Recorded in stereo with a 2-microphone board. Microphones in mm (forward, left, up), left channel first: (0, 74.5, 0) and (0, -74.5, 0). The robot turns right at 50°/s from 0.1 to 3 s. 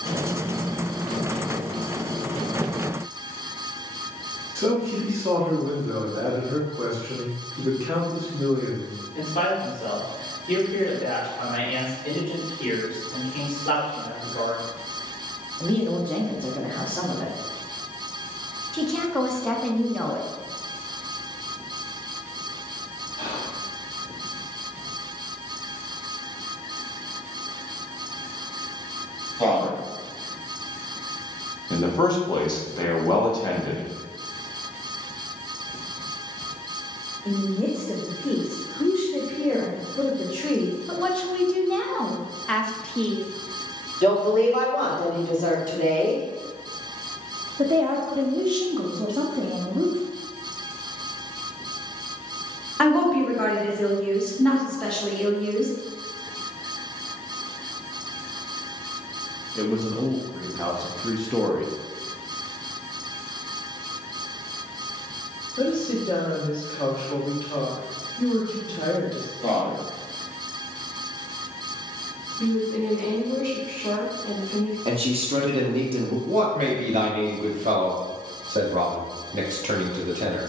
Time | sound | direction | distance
4.5 | a man speaking | 20° right (ahead or behind) | 1.0 m
9.1 | a man speaking | 65° left (ahead or behind) | 1.5 m
15.6 | a woman speaking | 10° left (ahead or behind) | 0.7 m
18.7 | a woman speaking | 5° left (ahead or behind) | 0.6 m
23.2 | whispering | 40° left (ahead or behind) | 1.8 m
29.4 | a man speaking | 15° left (ahead or behind) | 1.6 m
31.7 | a man speaking | 30° left (ahead or behind) | 0.7 m
37.2 | a woman speaking | 20° left (ahead or behind) | 1.3 m
40.9 | a woman speaking | 5° left (ahead or behind) | 0.5 m
44.0 | a woman speaking | 55° left (ahead or behind) | 1.2 m
47.6 | a woman speaking | 30° right (ahead or behind) | 0.6 m
52.8 | a woman speaking | 5° left (ahead or behind) | 1.1 m
59.5 | a man speaking | centre (ahead or behind) | 0.5 m
65.6 | a woman speaking | 30° left (ahead or behind) | 1.1 m
69.4 | a man speaking | 35° left (ahead or behind) | 1.4 m
72.4 | a woman speaking | 25° left (ahead or behind) | 1.3 m
74.8 | a man speaking | 40° right (ahead or behind) | 0.7 m
76.3 | a man speaking | 60° right (ahead or behind) | 1.0 m